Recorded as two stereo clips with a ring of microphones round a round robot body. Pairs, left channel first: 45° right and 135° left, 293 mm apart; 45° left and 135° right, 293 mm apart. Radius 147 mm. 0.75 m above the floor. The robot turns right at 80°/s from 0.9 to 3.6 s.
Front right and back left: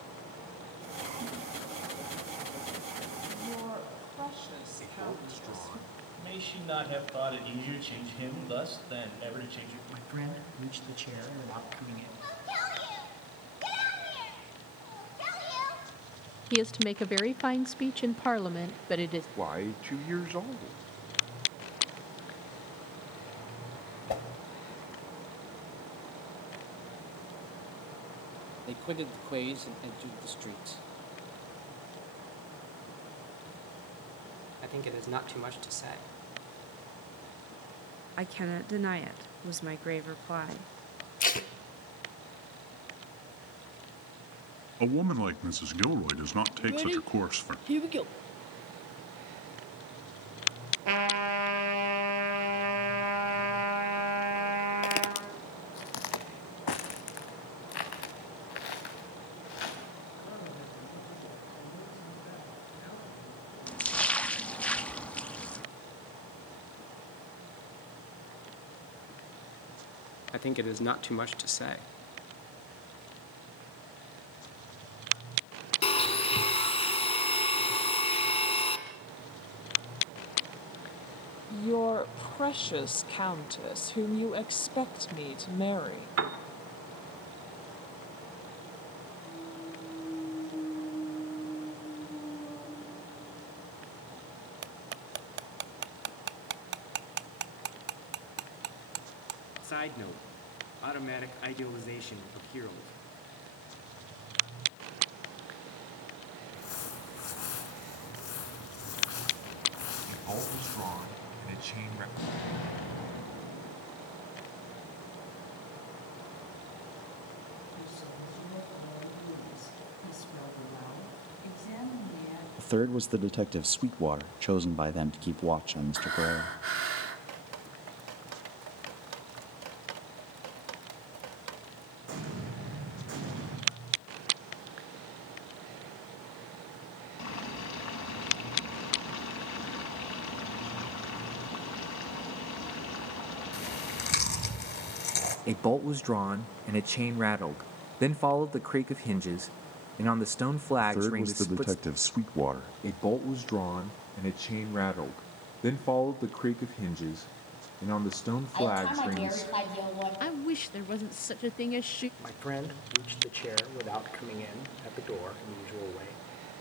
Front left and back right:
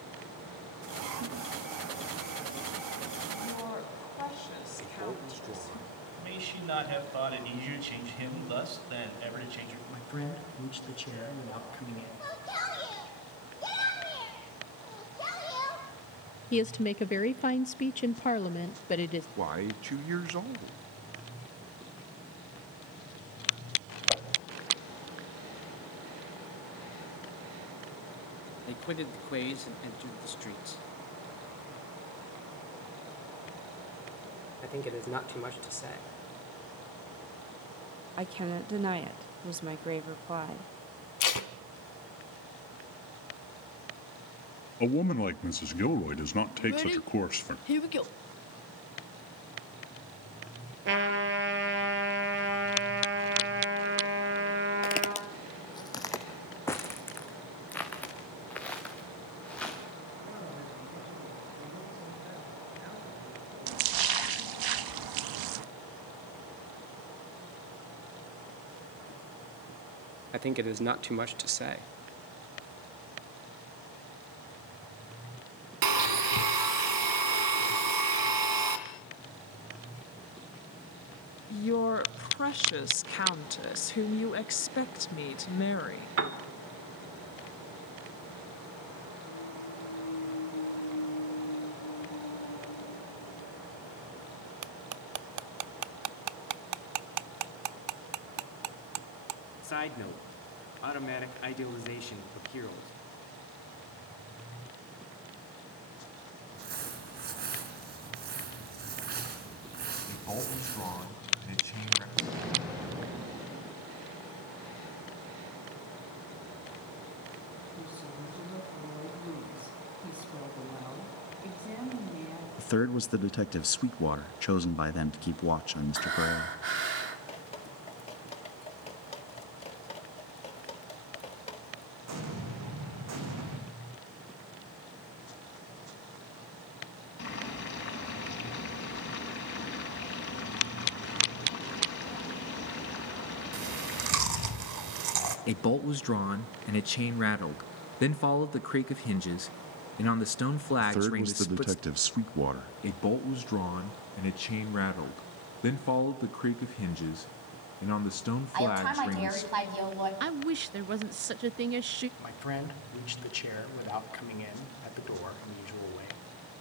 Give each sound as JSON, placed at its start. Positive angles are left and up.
{"t": 3.3, "sound": "a woman speaking", "azimuth_deg": 35, "distance_m": 4.5}
{"t": 4.8, "sound": "a man speaking", "azimuth_deg": 155, "distance_m": 2.0}
{"t": 6.2, "sound": "a man speaking", "azimuth_deg": -150, "distance_m": 5.0}
{"t": 9.9, "sound": "a man speaking", "azimuth_deg": 120, "distance_m": 9.0}
{"t": 12.2, "sound": "a shout", "azimuth_deg": -30, "distance_m": 2.5}
{"t": 16.5, "sound": "a woman speaking", "azimuth_deg": 40, "distance_m": 0.5}
{"t": 19.4, "sound": "a man speaking", "azimuth_deg": -140, "distance_m": 0.9}
{"t": 24.1, "sound": "a whoosh", "azimuth_deg": -40, "distance_m": 2.0}
{"t": 28.7, "sound": "a man speaking", "azimuth_deg": 70, "distance_m": 1.3}
{"t": 34.6, "sound": "a man speaking", "azimuth_deg": 130, "distance_m": 2.0}
{"t": 38.2, "sound": "a woman speaking", "azimuth_deg": 160, "distance_m": 0.6}
{"t": 41.2, "sound": "tape being pulled", "azimuth_deg": 20, "distance_m": 0.9}
{"t": 44.8, "sound": "a man speaking", "azimuth_deg": 105, "distance_m": 0.7}
{"t": 46.6, "sound": "a child speaking", "azimuth_deg": 65, "distance_m": 0.8}
{"t": 50.9, "sound": "a trumpet", "azimuth_deg": 170, "distance_m": 4.0}
{"t": 54.8, "sound": "footsteps", "azimuth_deg": 10, "distance_m": 0.8}
{"t": 60.1, "sound": "a man speaking", "azimuth_deg": -85, "distance_m": 10.0}
{"t": 63.7, "sound": "a splash", "azimuth_deg": -130, "distance_m": 0.5}
{"t": 70.3, "sound": "a man speaking", "azimuth_deg": -85, "distance_m": 0.8}
{"t": 75.8, "sound": "a blender", "azimuth_deg": -115, "distance_m": 2.0}
{"t": 81.5, "sound": "a woman speaking", "azimuth_deg": 20, "distance_m": 0.6}
{"t": 86.2, "sound": "a piano", "azimuth_deg": 180, "distance_m": 1.9}
{"t": 89.3, "sound": "a clunk", "azimuth_deg": 40, "distance_m": 4.0}
{"t": 94.6, "sound": "cutlery clinking", "azimuth_deg": -170, "distance_m": 0.7}
{"t": 99.6, "sound": "a man speaking", "azimuth_deg": 0, "distance_m": 2.5}
{"t": 106.5, "sound": "crumpling", "azimuth_deg": -75, "distance_m": 4.0}
{"t": 110.1, "sound": "a man speaking", "azimuth_deg": 125, "distance_m": 4.0}
{"t": 112.2, "sound": "an explosion", "azimuth_deg": -55, "distance_m": 7.5}
{"t": 117.8, "sound": "a woman speaking", "azimuth_deg": -50, "distance_m": 7.5}
{"t": 122.6, "sound": "a man speaking", "azimuth_deg": 70, "distance_m": 0.6}
{"t": 126.0, "sound": "breathing", "azimuth_deg": 180, "distance_m": 2.5}
{"t": 127.3, "sound": "dripping", "azimuth_deg": 110, "distance_m": 1.8}
{"t": 132.1, "sound": "an explosion", "azimuth_deg": -170, "distance_m": 9.0}
{"t": 137.2, "sound": "boiling", "azimuth_deg": -10, "distance_m": 6.5}
{"t": 143.5, "sound": "chewing", "azimuth_deg": -105, "distance_m": 1.8}
{"t": 145.5, "sound": "a man speaking", "azimuth_deg": 55, "distance_m": 0.6}
{"t": 150.8, "sound": "a man speaking", "azimuth_deg": -145, "distance_m": 0.5}
{"t": 152.8, "sound": "a man speaking", "azimuth_deg": 30, "distance_m": 0.8}
{"t": 158.5, "sound": "a woman speaking", "azimuth_deg": -115, "distance_m": 6.0}
{"t": 160.2, "sound": "a woman speaking", "azimuth_deg": -95, "distance_m": 0.6}
{"t": 162.2, "sound": "a man speaking", "azimuth_deg": 40, "distance_m": 3.0}